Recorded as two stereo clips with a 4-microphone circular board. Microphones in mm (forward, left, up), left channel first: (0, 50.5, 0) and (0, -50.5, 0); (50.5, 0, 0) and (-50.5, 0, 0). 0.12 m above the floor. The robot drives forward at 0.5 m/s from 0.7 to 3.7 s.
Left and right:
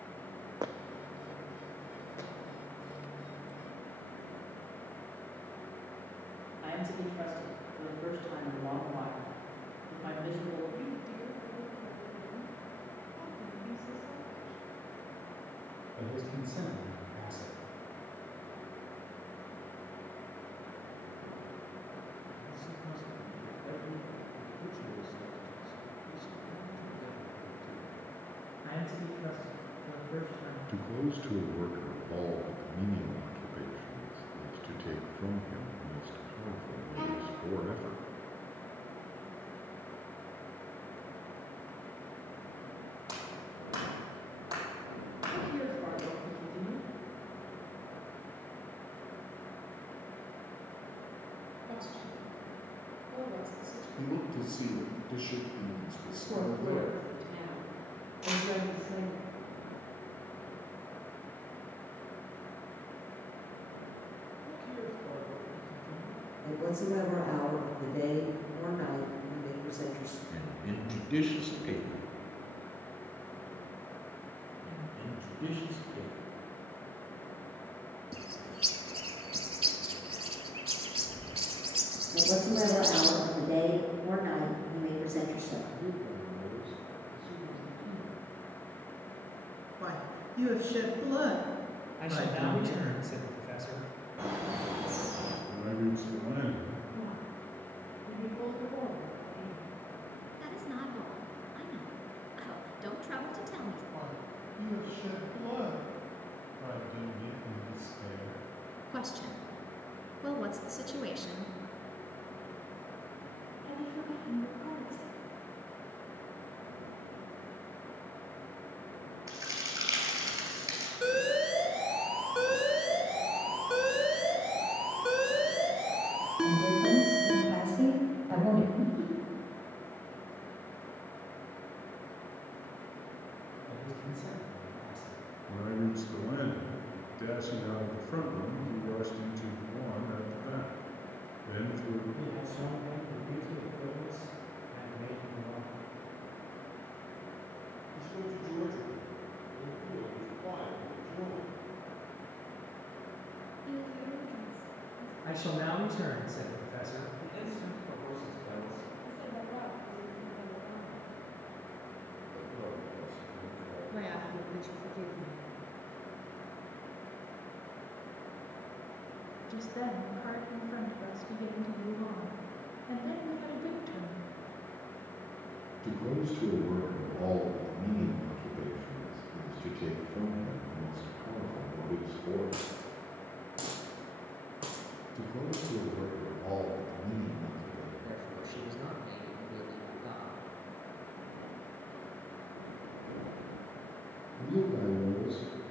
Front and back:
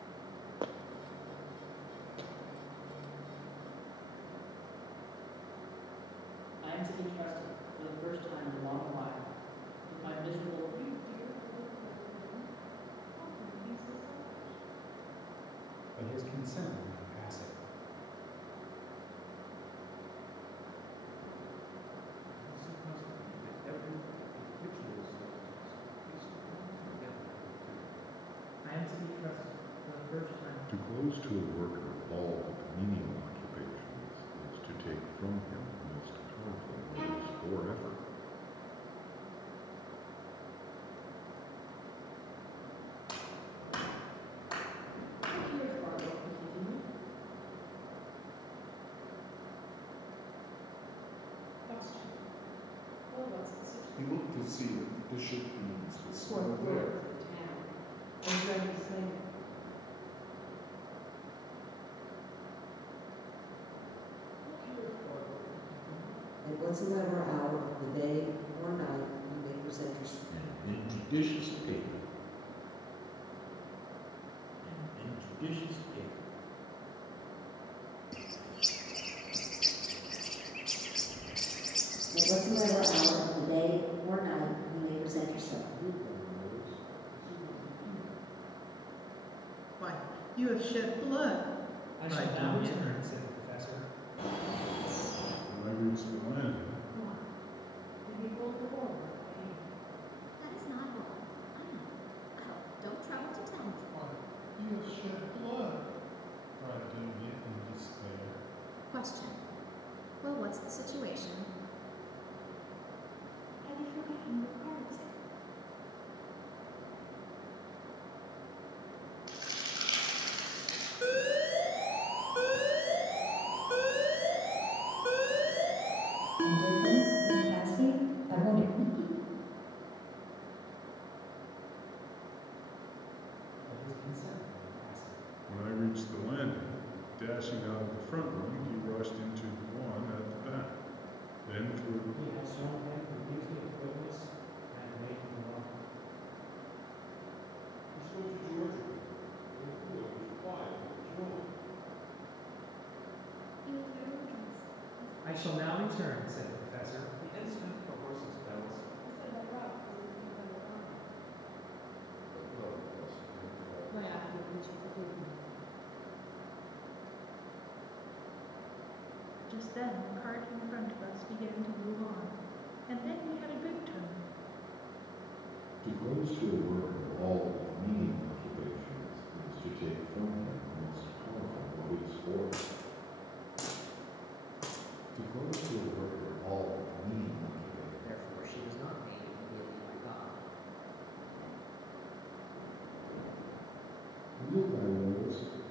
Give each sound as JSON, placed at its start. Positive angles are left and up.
{"t": 0.6, "sound": "footsteps", "azimuth_deg": -140, "distance_m": 0.5}
{"t": 6.6, "sound": "a man speaking", "azimuth_deg": -170, "distance_m": 2.5}
{"t": 10.7, "sound": "a woman speaking", "azimuth_deg": -170, "distance_m": 2.5}
{"t": 16.0, "sound": "a man speaking", "azimuth_deg": -95, "distance_m": 2.5}
{"t": 22.4, "sound": "a man speaking", "azimuth_deg": 110, "distance_m": 2.5}
{"t": 28.6, "sound": "a man speaking", "azimuth_deg": 50, "distance_m": 1.5}
{"t": 30.7, "sound": "a man speaking", "azimuth_deg": -45, "distance_m": 1.2}
{"t": 36.9, "sound": "a violin", "azimuth_deg": 25, "distance_m": 4.0}
{"t": 43.1, "sound": "a clap", "azimuth_deg": -40, "distance_m": 3.0}
{"t": 45.3, "sound": "a man speaking", "azimuth_deg": -165, "distance_m": 3.0}
{"t": 51.7, "sound": "a woman speaking", "azimuth_deg": -110, "distance_m": 2.5}
{"t": 54.0, "sound": "a man speaking", "azimuth_deg": 60, "distance_m": 2.5}
{"t": 56.3, "sound": "a woman speaking", "azimuth_deg": -65, "distance_m": 2.5}
{"t": 58.2, "sound": "crumpling", "azimuth_deg": -5, "distance_m": 3.5}
{"t": 64.5, "sound": "a man speaking", "azimuth_deg": 5, "distance_m": 2.0}
{"t": 66.4, "sound": "a woman speaking", "azimuth_deg": 150, "distance_m": 2.5}
{"t": 70.3, "sound": "a man speaking", "azimuth_deg": 10, "distance_m": 1.8}
{"t": 74.6, "sound": "a man speaking", "azimuth_deg": -120, "distance_m": 1.8}
{"t": 78.1, "sound": "a bird", "azimuth_deg": -85, "distance_m": 0.6}
{"t": 82.1, "sound": "a woman speaking", "azimuth_deg": -150, "distance_m": 2.5}
{"t": 85.7, "sound": "a man speaking", "azimuth_deg": -105, "distance_m": 1.7}
{"t": 89.8, "sound": "a man speaking", "azimuth_deg": -65, "distance_m": 1.5}
{"t": 92.0, "sound": "a man speaking", "azimuth_deg": 180, "distance_m": 2.5}
{"t": 94.2, "sound": "a bird", "azimuth_deg": -15, "distance_m": 1.9}
{"t": 95.5, "sound": "a man speaking", "azimuth_deg": -30, "distance_m": 1.9}
{"t": 96.9, "sound": "a woman speaking", "azimuth_deg": 60, "distance_m": 3.0}
{"t": 100.4, "sound": "a woman speaking", "azimuth_deg": -5, "distance_m": 1.4}
{"t": 103.9, "sound": "a man speaking", "azimuth_deg": -165, "distance_m": 3.0}
{"t": 108.9, "sound": "a woman speaking", "azimuth_deg": -175, "distance_m": 1.2}
{"t": 113.6, "sound": "a woman speaking", "azimuth_deg": 80, "distance_m": 3.0}
{"t": 119.3, "sound": "a crack", "azimuth_deg": -140, "distance_m": 2.5}
{"t": 121.0, "sound": "an alarm", "azimuth_deg": -160, "distance_m": 1.0}
{"t": 126.4, "sound": "a woman speaking", "azimuth_deg": -170, "distance_m": 3.0}
{"t": 128.8, "sound": "laughter", "azimuth_deg": -30, "distance_m": 3.0}
{"t": 133.7, "sound": "a man speaking", "azimuth_deg": 125, "distance_m": 4.0}
{"t": 135.5, "sound": "a man speaking", "azimuth_deg": 85, "distance_m": 1.7}
{"t": 142.2, "sound": "a man speaking", "azimuth_deg": -140, "distance_m": 2.5}
{"t": 147.9, "sound": "a man speaking", "azimuth_deg": 30, "distance_m": 4.5}
{"t": 153.7, "sound": "a woman speaking", "azimuth_deg": -130, "distance_m": 1.3}
{"t": 155.2, "sound": "a man speaking", "azimuth_deg": 125, "distance_m": 1.5}
{"t": 157.2, "sound": "a man speaking", "azimuth_deg": 95, "distance_m": 4.0}
{"t": 159.1, "sound": "a woman speaking", "azimuth_deg": 50, "distance_m": 3.0}
{"t": 162.3, "sound": "a man speaking", "azimuth_deg": -30, "distance_m": 2.5}
{"t": 163.9, "sound": "a woman speaking", "azimuth_deg": -10, "distance_m": 1.6}
{"t": 169.5, "sound": "a woman speaking", "azimuth_deg": 75, "distance_m": 1.5}
{"t": 175.8, "sound": "a man speaking", "azimuth_deg": 180, "distance_m": 2.0}
{"t": 182.5, "sound": "a dropped coin", "azimuth_deg": -55, "distance_m": 1.8}
{"t": 185.2, "sound": "a man speaking", "azimuth_deg": 130, "distance_m": 3.0}
{"t": 188.0, "sound": "a man speaking", "azimuth_deg": -55, "distance_m": 1.7}
{"t": 194.4, "sound": "a man speaking", "azimuth_deg": 115, "distance_m": 4.5}